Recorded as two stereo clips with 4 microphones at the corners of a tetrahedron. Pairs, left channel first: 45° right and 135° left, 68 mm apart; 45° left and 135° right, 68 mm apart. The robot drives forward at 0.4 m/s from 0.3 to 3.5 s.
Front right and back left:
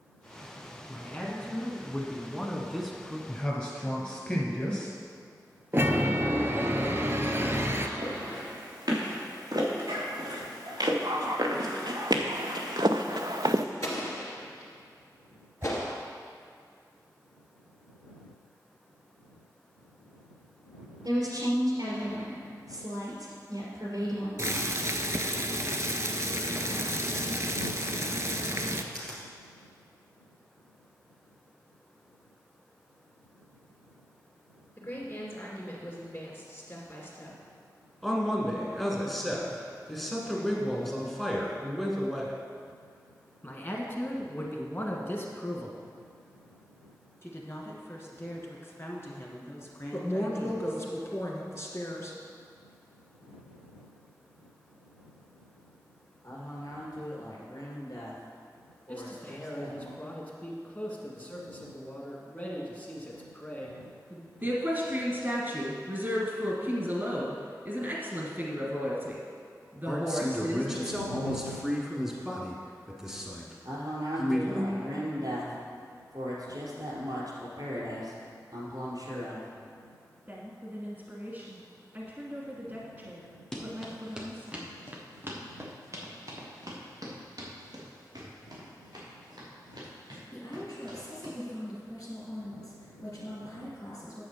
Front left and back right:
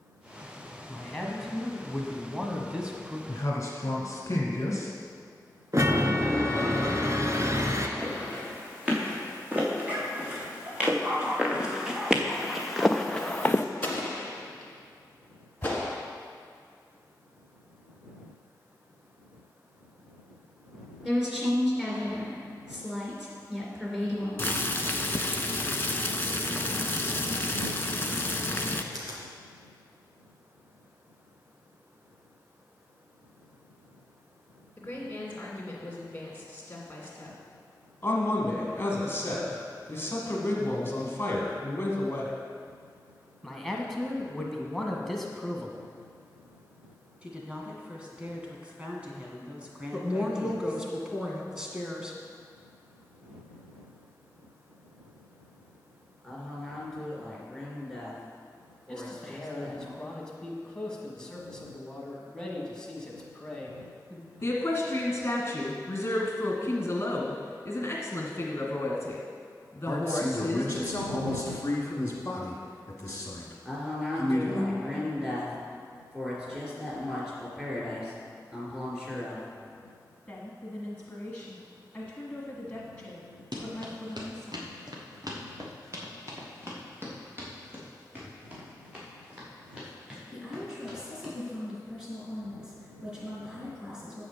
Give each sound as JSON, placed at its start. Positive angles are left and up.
{"t": 0.9, "sound": "a man speaking", "azimuth_deg": -20, "distance_m": 1.4}
{"t": 3.3, "sound": "a man speaking", "azimuth_deg": 25, "distance_m": 1.7}
{"t": 5.7, "sound": "a chime", "azimuth_deg": -175, "distance_m": 0.8}
{"t": 8.0, "sound": "footsteps", "azimuth_deg": 160, "distance_m": 4.5}
{"t": 13.8, "sound": "an explosion", "azimuth_deg": -15, "distance_m": 1.7}
{"t": 15.6, "sound": "a whoosh", "azimuth_deg": 100, "distance_m": 1.8}
{"t": 21.1, "sound": "a woman speaking", "azimuth_deg": 140, "distance_m": 3.0}
{"t": 24.4, "sound": "boiling", "azimuth_deg": 100, "distance_m": 0.6}
{"t": 28.9, "sound": "a finger snap", "azimuth_deg": -125, "distance_m": 2.5}
{"t": 34.8, "sound": "a woman speaking", "azimuth_deg": -10, "distance_m": 2.5}
{"t": 38.0, "sound": "a man speaking", "azimuth_deg": 40, "distance_m": 1.7}
{"t": 43.4, "sound": "a man speaking", "azimuth_deg": -40, "distance_m": 1.4}
{"t": 47.2, "sound": "a woman speaking", "azimuth_deg": -70, "distance_m": 1.8}
{"t": 49.9, "sound": "a woman speaking", "azimuth_deg": -60, "distance_m": 1.7}
{"t": 56.2, "sound": "a man speaking", "azimuth_deg": -40, "distance_m": 2.5}
{"t": 58.9, "sound": "a man speaking", "azimuth_deg": -20, "distance_m": 1.6}
{"t": 64.4, "sound": "a woman speaking", "azimuth_deg": 85, "distance_m": 1.8}
{"t": 69.9, "sound": "a man speaking", "azimuth_deg": 50, "distance_m": 1.4}
{"t": 73.7, "sound": "a man speaking", "azimuth_deg": 145, "distance_m": 3.0}
{"t": 80.3, "sound": "a woman speaking", "azimuth_deg": 100, "distance_m": 1.2}
{"t": 83.5, "sound": "running footsteps", "azimuth_deg": -130, "distance_m": 2.5}
{"t": 90.3, "sound": "a woman speaking", "azimuth_deg": -55, "distance_m": 3.0}